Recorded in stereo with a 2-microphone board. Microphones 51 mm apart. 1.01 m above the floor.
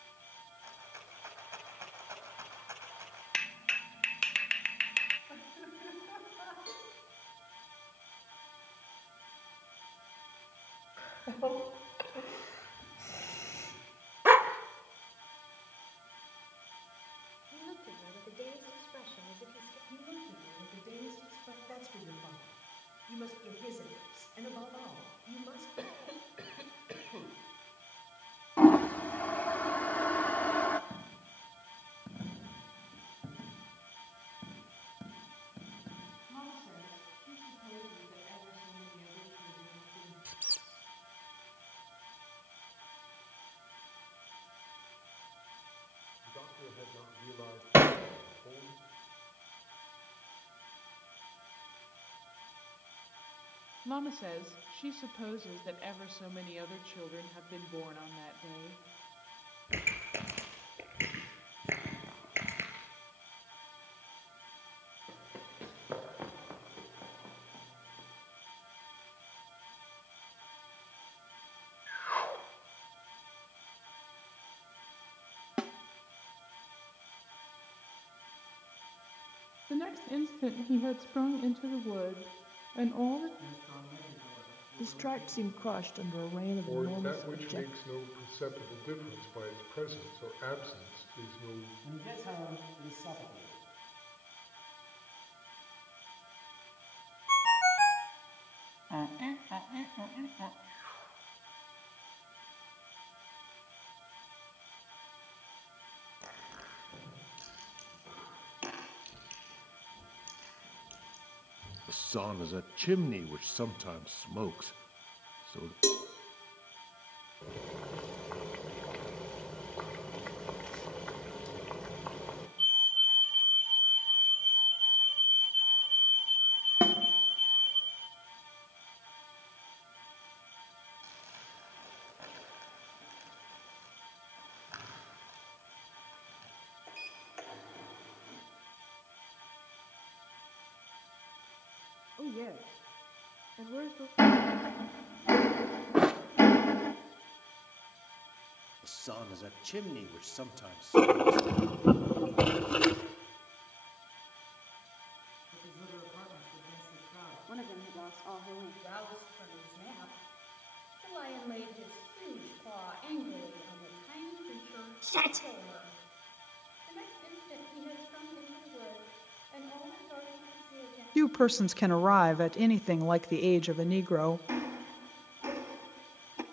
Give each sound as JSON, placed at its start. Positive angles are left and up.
{"t": 0.6, "sound": "a rattle", "side_deg": -75, "distance_m": 7.5}
{"t": 3.3, "sound": "a clap", "side_deg": 15, "distance_m": 0.8}
{"t": 5.3, "sound": "laughter", "side_deg": 35, "distance_m": 7.0}
{"t": 6.7, "sound": "a cowbell", "side_deg": -25, "distance_m": 8.0}
{"t": 11.0, "sound": "laughter", "side_deg": 80, "distance_m": 4.5}
{"t": 14.2, "sound": "a dog barking", "side_deg": -50, "distance_m": 1.2}
{"t": 17.5, "sound": "a woman speaking", "side_deg": 30, "distance_m": 4.0}
{"t": 19.9, "sound": "a woman speaking", "side_deg": -60, "distance_m": 6.0}
{"t": 21.7, "sound": "a woman speaking", "side_deg": 0, "distance_m": 6.5}
{"t": 25.8, "sound": "a cough", "side_deg": -30, "distance_m": 4.0}
{"t": 28.6, "sound": "a toilet flushing", "side_deg": 35, "distance_m": 1.2}
{"t": 30.9, "sound": "a dropped coin", "side_deg": -25, "distance_m": 2.5}
{"t": 36.3, "sound": "a woman speaking", "side_deg": 35, "distance_m": 9.0}
{"t": 40.2, "sound": "a squeak", "side_deg": -40, "distance_m": 0.8}
{"t": 46.2, "sound": "a man speaking", "side_deg": 70, "distance_m": 4.0}
{"t": 47.7, "sound": "hammering", "side_deg": -60, "distance_m": 0.9}
{"t": 53.9, "sound": "a woman speaking", "side_deg": -20, "distance_m": 1.8}
{"t": 59.7, "sound": "a pop", "side_deg": -55, "distance_m": 4.0}
{"t": 65.1, "sound": "running footsteps", "side_deg": -45, "distance_m": 6.0}
{"t": 71.9, "sound": "a whoosh", "side_deg": 35, "distance_m": 1.5}
{"t": 75.6, "sound": "a snare drum", "side_deg": -20, "distance_m": 0.6}
{"t": 79.7, "sound": "a woman speaking", "side_deg": 0, "distance_m": 1.5}
{"t": 83.4, "sound": "a man speaking", "side_deg": -45, "distance_m": 7.0}
{"t": 84.8, "sound": "a woman speaking", "side_deg": 60, "distance_m": 1.2}
{"t": 86.7, "sound": "a man speaking", "side_deg": 40, "distance_m": 4.0}
{"t": 91.8, "sound": "a man speaking", "side_deg": -55, "distance_m": 8.0}
{"t": 97.3, "sound": "a ringtone", "side_deg": 55, "distance_m": 0.5}
{"t": 98.9, "sound": "a squeak", "side_deg": -25, "distance_m": 1.3}
{"t": 100.6, "sound": "a whoosh", "side_deg": -40, "distance_m": 4.5}
{"t": 106.2, "sound": "crushing", "side_deg": -40, "distance_m": 9.5}
{"t": 111.9, "sound": "a man speaking", "side_deg": -30, "distance_m": 0.7}
{"t": 115.8, "sound": "a cowbell", "side_deg": 75, "distance_m": 1.4}
{"t": 117.4, "sound": "boiling", "side_deg": 15, "distance_m": 1.7}
{"t": 122.6, "sound": "a fire alarm", "side_deg": 30, "distance_m": 6.0}
{"t": 126.8, "sound": "a snare drum", "side_deg": -50, "distance_m": 2.0}
{"t": 131.0, "sound": "crumpling", "side_deg": -65, "distance_m": 8.0}
{"t": 136.9, "sound": "a sliding door", "side_deg": -5, "distance_m": 3.5}
{"t": 142.2, "sound": "a woman speaking", "side_deg": -75, "distance_m": 1.4}
{"t": 144.2, "sound": "ticking", "side_deg": 60, "distance_m": 1.5}
{"t": 145.9, "sound": "a thud", "side_deg": -15, "distance_m": 0.7}
{"t": 148.8, "sound": "a man speaking", "side_deg": -5, "distance_m": 2.0}
{"t": 150.9, "sound": "writing", "side_deg": 25, "distance_m": 1.1}
{"t": 155.5, "sound": "a man speaking", "side_deg": 45, "distance_m": 8.5}
{"t": 157.5, "sound": "a woman speaking", "side_deg": 15, "distance_m": 2.5}
{"t": 158.8, "sound": "a woman speaking", "side_deg": 35, "distance_m": 6.5}
{"t": 165.0, "sound": "a shout", "side_deg": -70, "distance_m": 1.5}
{"t": 166.9, "sound": "a woman speaking", "side_deg": 25, "distance_m": 6.5}
{"t": 171.2, "sound": "a woman speaking", "side_deg": -5, "distance_m": 0.5}
{"t": 174.5, "sound": "ticking", "side_deg": -65, "distance_m": 2.0}